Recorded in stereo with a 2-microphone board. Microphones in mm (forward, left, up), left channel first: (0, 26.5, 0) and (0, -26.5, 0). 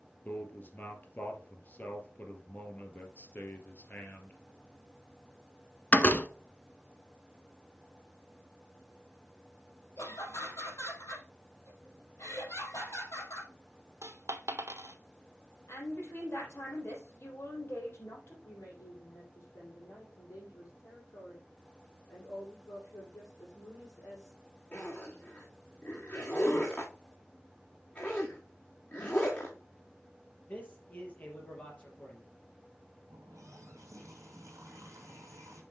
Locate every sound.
0.2 s a man speaking: 35° left (ahead or behind), 2.5 m
5.9 s a door slam: 30° left (ahead or behind), 0.8 m
10.0 s laughter: 70° left (ahead or behind), 3.5 m
14.0 s a dropped coin: 65° right (ahead or behind), 1.0 m
15.7 s a woman speaking: 50° left (ahead or behind), 4.5 m
18.4 s a woman speaking: 75° left (ahead or behind), 5 m
24.7 s a zipper: 35° left (ahead or behind), 4 m
30.5 s a man speaking: 35° left (ahead or behind), 3.5 m
33.1 s a running tap: 75° right (ahead or behind), 3 m